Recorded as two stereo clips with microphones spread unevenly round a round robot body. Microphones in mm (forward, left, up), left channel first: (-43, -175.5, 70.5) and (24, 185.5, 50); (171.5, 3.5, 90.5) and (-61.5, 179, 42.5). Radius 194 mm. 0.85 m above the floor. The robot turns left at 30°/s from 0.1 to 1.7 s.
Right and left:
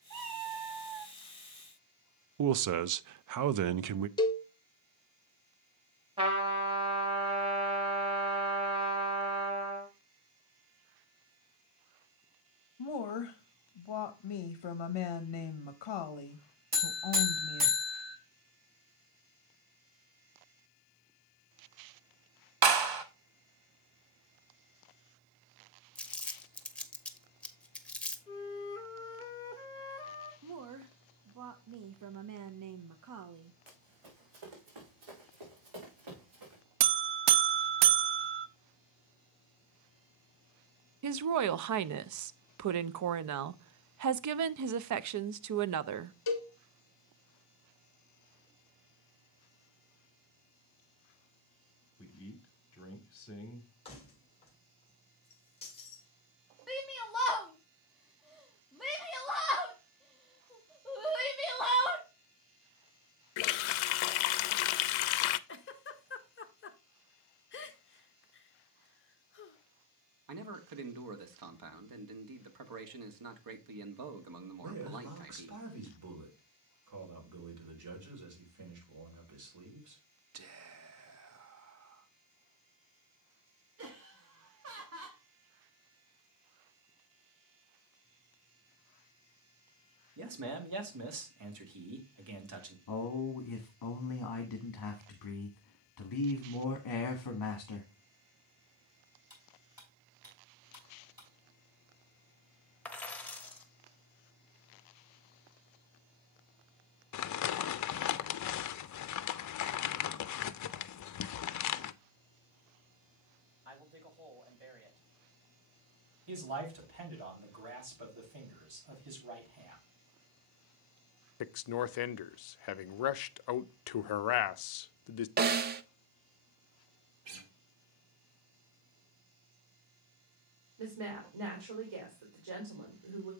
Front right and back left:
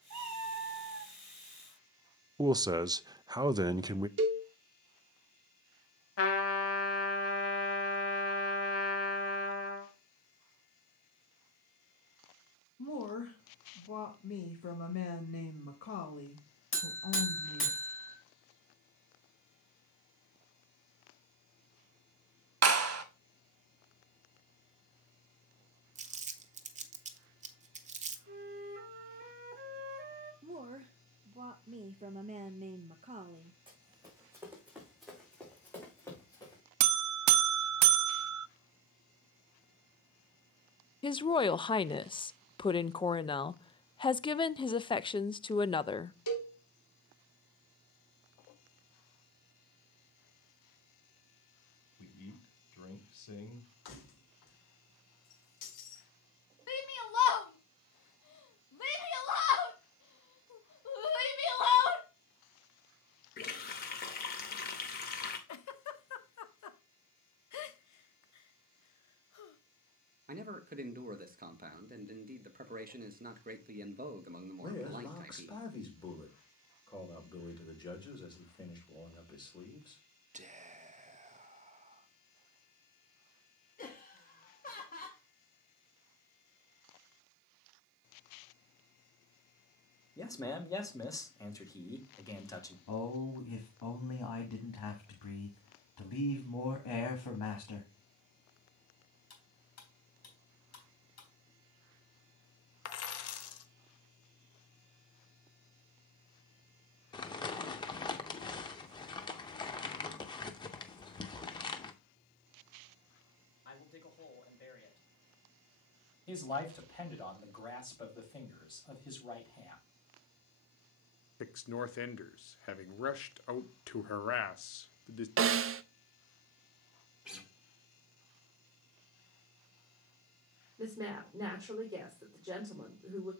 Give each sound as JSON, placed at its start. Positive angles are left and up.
{"t": 0.1, "sound": "a cat meowing", "azimuth_deg": 115, "distance_m": 2.5}
{"t": 2.4, "sound": "a man speaking", "azimuth_deg": 75, "distance_m": 0.5}
{"t": 4.2, "sound": "a cowbell", "azimuth_deg": 180, "distance_m": 0.7}
{"t": 6.2, "sound": "a trumpet", "azimuth_deg": 0, "distance_m": 2.5}
{"t": 12.8, "sound": "a woman speaking", "azimuth_deg": -85, "distance_m": 0.8}
{"t": 16.7, "sound": "a buzzer", "azimuth_deg": 15, "distance_m": 3.5}
{"t": 22.6, "sound": "a clap", "azimuth_deg": 105, "distance_m": 1.5}
{"t": 25.9, "sound": "crumpling", "azimuth_deg": 170, "distance_m": 1.0}
{"t": 28.3, "sound": "a flute", "azimuth_deg": 180, "distance_m": 1.1}
{"t": 30.4, "sound": "a woman speaking", "azimuth_deg": 90, "distance_m": 0.8}
{"t": 33.7, "sound": "running footsteps", "azimuth_deg": 70, "distance_m": 3.5}
{"t": 36.8, "sound": "a buzzer", "azimuth_deg": 110, "distance_m": 0.6}
{"t": 41.0, "sound": "a woman speaking", "azimuth_deg": 45, "distance_m": 0.5}
{"t": 46.3, "sound": "a cowbell", "azimuth_deg": -50, "distance_m": 1.2}
{"t": 52.0, "sound": "a man speaking", "azimuth_deg": -45, "distance_m": 2.0}
{"t": 53.9, "sound": "keys jangling", "azimuth_deg": -25, "distance_m": 2.0}
{"t": 56.7, "sound": "a shout", "azimuth_deg": -10, "distance_m": 1.1}
{"t": 63.4, "sound": "a running tap", "azimuth_deg": -105, "distance_m": 0.6}
{"t": 65.5, "sound": "a giggle", "azimuth_deg": -45, "distance_m": 0.9}
{"t": 70.3, "sound": "a man speaking", "azimuth_deg": 90, "distance_m": 1.3}
{"t": 74.6, "sound": "a man speaking", "azimuth_deg": 40, "distance_m": 4.0}
{"t": 80.3, "sound": "whispering", "azimuth_deg": 100, "distance_m": 1.1}
{"t": 83.8, "sound": "laughter", "azimuth_deg": 30, "distance_m": 1.5}
{"t": 90.2, "sound": "a man speaking", "azimuth_deg": 45, "distance_m": 2.0}
{"t": 92.9, "sound": "a man speaking", "azimuth_deg": -65, "distance_m": 1.3}
{"t": 99.3, "sound": "cutlery clinking", "azimuth_deg": 0, "distance_m": 4.0}
{"t": 102.8, "sound": "a dropped coin", "azimuth_deg": -15, "distance_m": 0.9}
{"t": 107.1, "sound": "crumpling", "azimuth_deg": -115, "distance_m": 0.6}
{"t": 113.7, "sound": "a man speaking", "azimuth_deg": 15, "distance_m": 4.5}
{"t": 116.3, "sound": "a man speaking", "azimuth_deg": 40, "distance_m": 6.5}
{"t": 121.4, "sound": "a man speaking", "azimuth_deg": -85, "distance_m": 0.5}
{"t": 125.4, "sound": "a snare drum", "azimuth_deg": 135, "distance_m": 0.6}
{"t": 127.2, "sound": "a guitar", "azimuth_deg": 55, "distance_m": 1.9}
{"t": 130.8, "sound": "a woman speaking", "azimuth_deg": 65, "distance_m": 2.5}